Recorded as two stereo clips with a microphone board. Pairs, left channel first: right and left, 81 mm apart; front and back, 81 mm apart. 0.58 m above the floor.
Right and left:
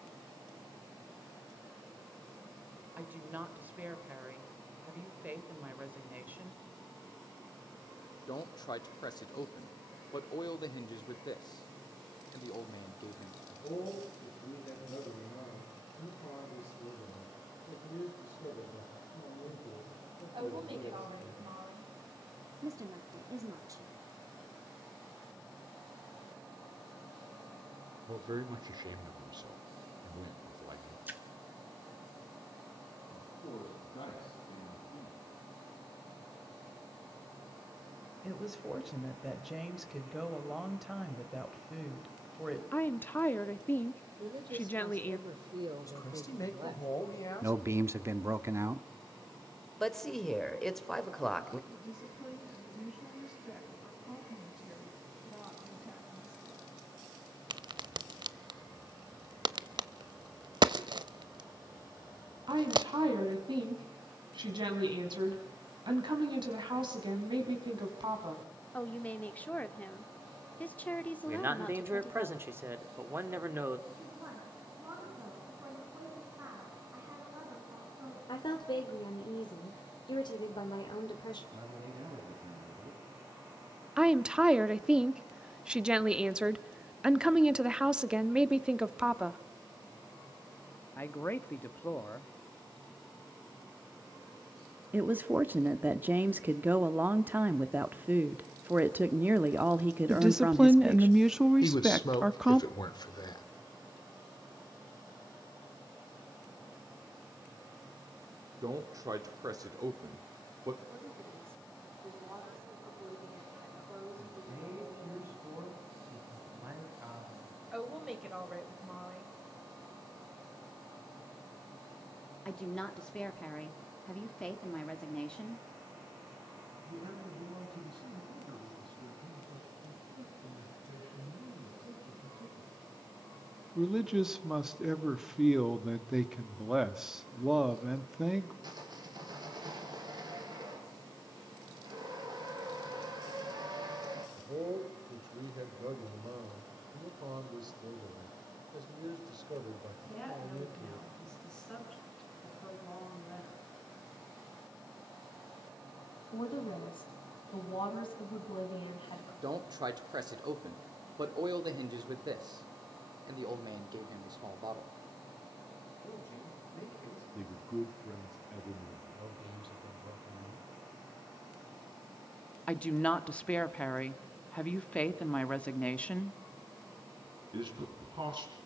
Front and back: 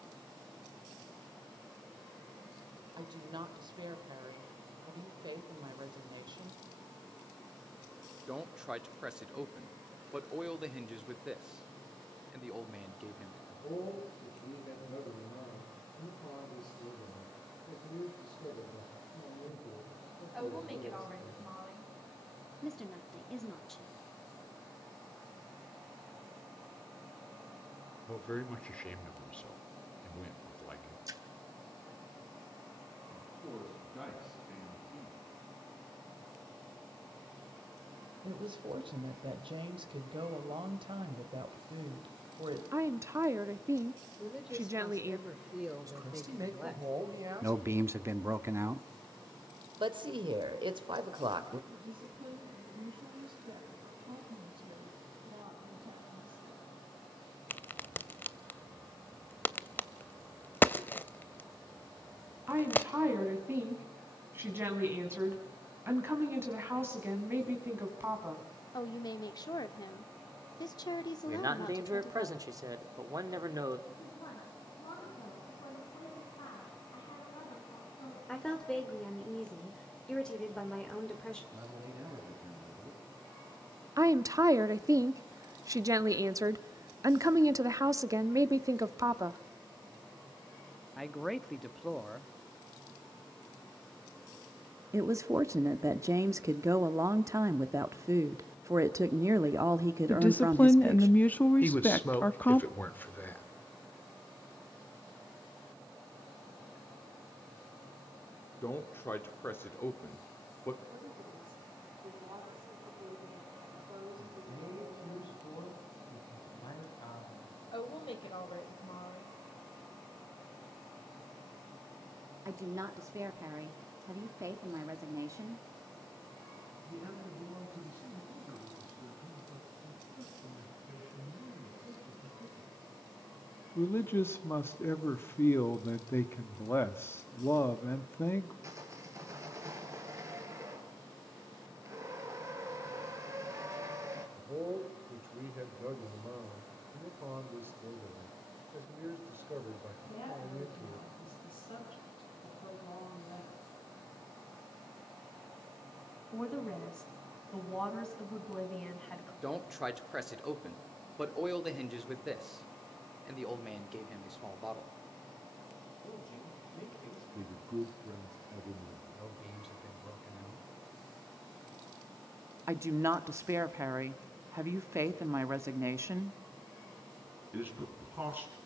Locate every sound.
3.0 s a woman speaking: 160° left, 2.5 m
8.3 s a man speaking: 100° right, 1.2 m
13.5 s a man speaking: 30° right, 10 m
20.3 s a woman speaking: 90° left, 5.5 m
22.6 s a woman speaking: 85° left, 1.4 m
28.1 s a man speaking: 75° left, 1.7 m
31.1 s a splash: 150° left, 1.5 m
33.1 s a man speaking: 90° right, 4.5 m
38.2 s a woman speaking: 175° left, 2 m
42.7 s a woman speaking: 145° right, 0.9 m
44.2 s a man speaking: 100° left, 1.9 m
45.9 s a man speaking: 135° right, 3 m
47.4 s a man speaking: 135° left, 0.9 m
49.8 s a woman speaking: 175° right, 1.9 m
51.7 s a woman speaking: 175° left, 5 m
57.5 s a crack: 65° left, 0.6 m
62.5 s a woman speaking: 115° left, 5 m
68.7 s a woman speaking: 25° right, 1.2 m
71.3 s a man speaking: 145° left, 1.7 m
73.9 s a woman speaking: 30° left, 6 m
78.3 s a woman speaking: 80° right, 2 m
81.5 s a man speaking: 120° left, 6.5 m
84.0 s a woman speaking: 165° left, 0.8 m
91.0 s a man speaking: 90° right, 0.7 m
94.9 s a woman speaking: 150° left, 0.7 m
100.1 s a woman speaking: 20° left, 0.6 m
101.6 s a man speaking: 65° right, 1.5 m
108.6 s a man speaking: 60° left, 1.4 m
110.8 s a woman speaking: 150° left, 7 m
114.2 s a man speaking: 30° left, 4.5 m
117.7 s a woman speaking: 5° left, 3 m
122.5 s a woman speaking: 165° right, 1.1 m
126.9 s a man speaking: 105° left, 6.5 m
133.8 s a man speaking: 10° left, 1.1 m
138.6 s sawing: 125° left, 3.5 m
144.4 s a man speaking: 120° left, 2.5 m
150.1 s a woman speaking: 10° right, 7 m
156.3 s a woman speaking: 80° right, 5 m
159.4 s a man speaking: 95° left, 1.9 m
166.0 s a man speaking: 30° right, 9 m
167.3 s a man speaking: straight behind, 1.3 m
169.1 s a man speaking: 95° left, 3 m
172.7 s a woman speaking: 155° right, 1.0 m
177.5 s a man speaking: 115° left, 5.5 m